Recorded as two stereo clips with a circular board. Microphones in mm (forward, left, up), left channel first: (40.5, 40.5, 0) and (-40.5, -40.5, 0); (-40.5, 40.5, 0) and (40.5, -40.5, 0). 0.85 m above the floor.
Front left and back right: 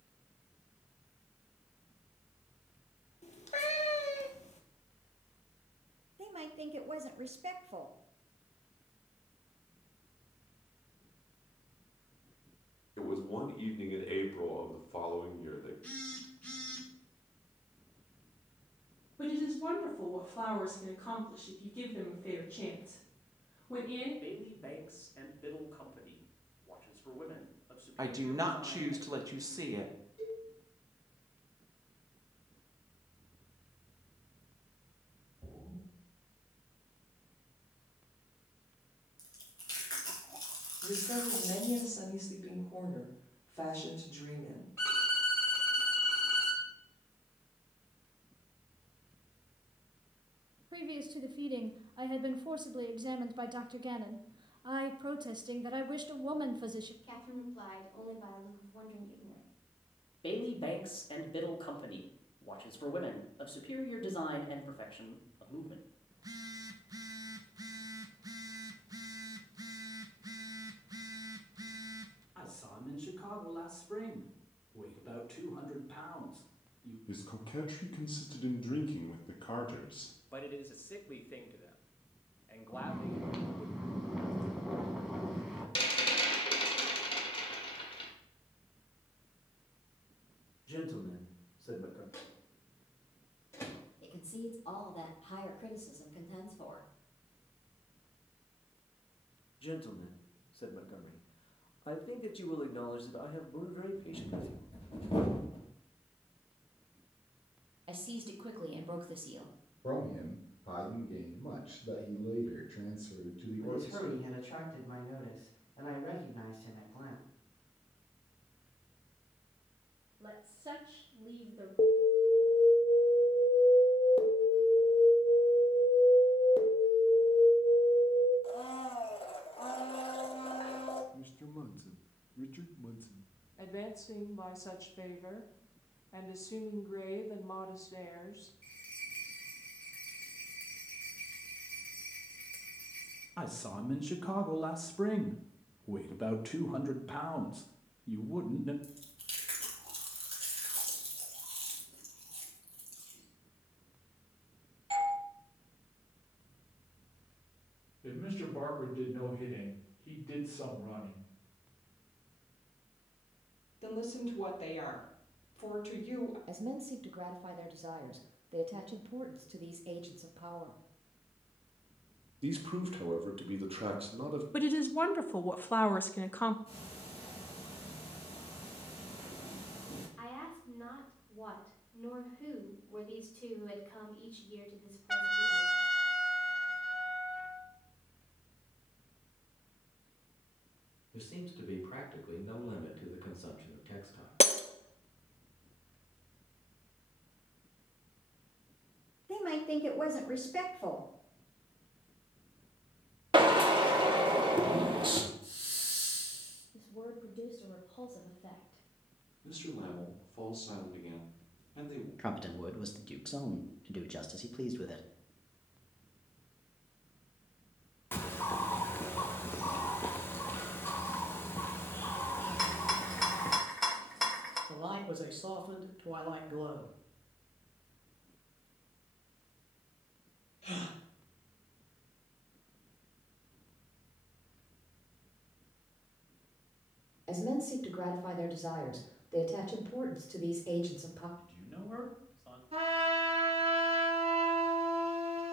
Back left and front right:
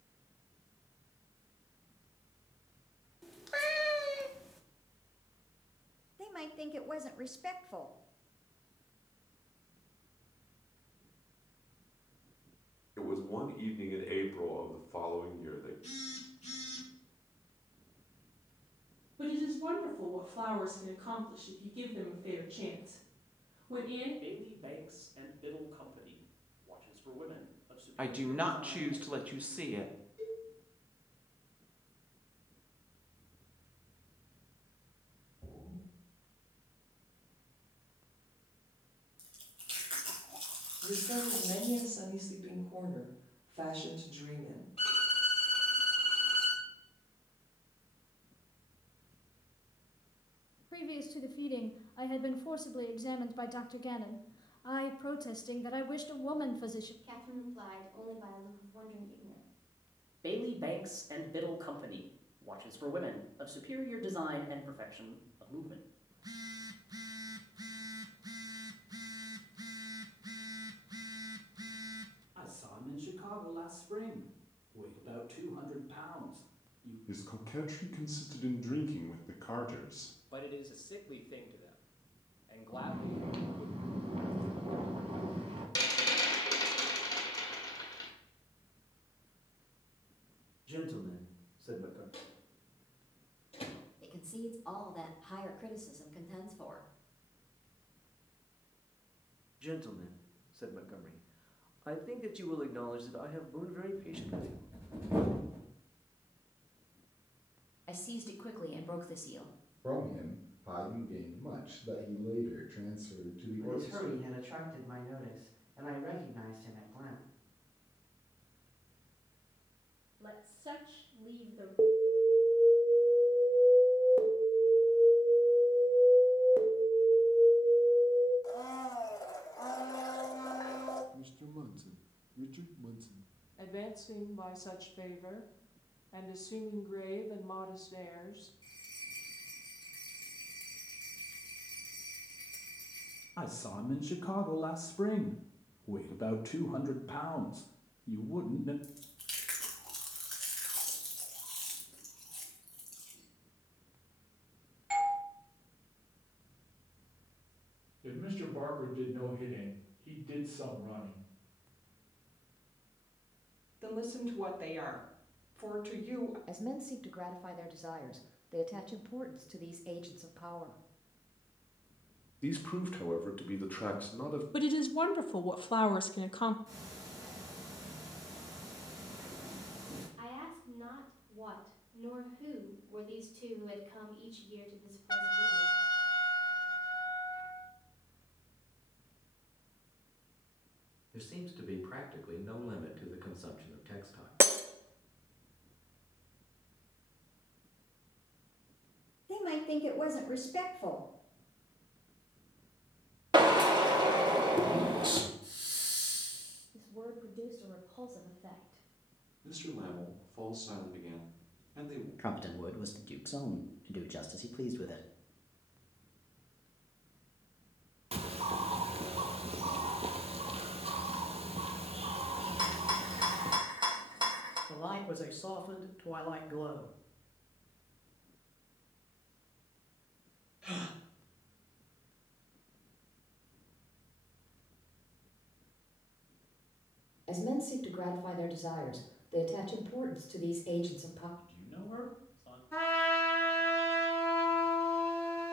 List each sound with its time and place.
3.2 s a cat meowing: 45° left, 0.7 m
6.2 s a woman speaking: 130° right, 0.7 m
13.0 s a man speaking: 75° left, 1.8 m
15.8 s a phone buzzing: 125° left, 1.5 m
19.2 s a woman speaking: 30° right, 1.9 m
24.2 s a woman speaking: 25° right, 1.8 m
28.0 s a woman speaking: 110° right, 0.9 m
30.2 s a cowbell: 15° left, 3.5 m
35.4 s a splash: 100° right, 1.8 m
39.2 s chewing: 10° right, 2.5 m
40.8 s a woman speaking: 20° right, 2 m
44.8 s a violin: 110° left, 2 m
50.7 s a woman speaking: straight behind, 0.7 m
57.0 s a woman speaking: 5° left, 3 m
60.2 s a woman speaking: 10° left, 1.4 m
66.1 s a phone buzzing: 90° right, 0.5 m
72.3 s a man speaking: 40° right, 2.5 m
77.1 s a man speaking: 80° left, 0.8 m
80.3 s a man speaking: 110° left, 1.0 m
82.7 s snoring: 50° right, 1.5 m
85.8 s a rattle: 85° left, 1.6 m
90.7 s a man speaking: 10° right, 3 m
92.1 s a microwave: 110° left, 1.1 m
94.0 s a woman speaking: 50° left, 1.6 m
99.6 s a man speaking: 35° left, 1.1 m
103.9 s breathing: 20° left, 2 m
107.9 s a woman speaking: 160° right, 1.1 m
109.8 s a man speaking: 25° left, 2.5 m
113.6 s a man speaking: 25° left, 3 m
120.2 s a woman speaking: 85° right, 1.5 m
121.8 s an alarm: 25° left, 0.9 m
128.4 s a blender: 80° left, 0.7 m
131.1 s a man speaking: 25° right, 0.7 m
133.6 s a woman speaking: 95° left, 0.8 m
138.6 s a bell: 115° left, 1.2 m
143.4 s a man speaking: 130° left, 0.6 m
148.8 s chewing: 140° right, 1.4 m
154.9 s a doorbell: 125° right, 1.8 m
158.0 s a man speaking: 20° right, 2.5 m
163.8 s a woman speaking: 30° left, 1.9 m
166.5 s a woman speaking: 125° right, 0.7 m
172.4 s a man speaking: 150° right, 1.1 m
174.5 s a woman speaking: 115° left, 0.5 m
176.7 s ticking: 15° left, 2.5 m
180.2 s a woman speaking: 30° right, 2.5 m
185.1 s a trumpet: 135° left, 0.6 m
191.1 s a man speaking: 25° left, 2.5 m
194.4 s breaking glass: 25° left, 0.6 m
199.3 s a woman speaking: 120° left, 1.9 m
203.3 s a drill: 90° right, 1.0 m
205.4 s a hiss: 5° left, 3.5 m
206.7 s a woman speaking: 15° left, 0.9 m
209.4 s a man speaking: 10° left, 2 m
212.2 s a man speaking: 115° left, 0.9 m
218.1 s a bird: 25° right, 0.6 m
222.6 s a rattle: 45° right, 1.2 m
224.7 s a man speaking: 155° right, 1.2 m
230.6 s a gasp: 35° left, 1.4 m
237.3 s a woman speaking: 120° left, 2 m
241.4 s a man speaking: 135° left, 2 m
242.7 s a trumpet: 155° right, 2 m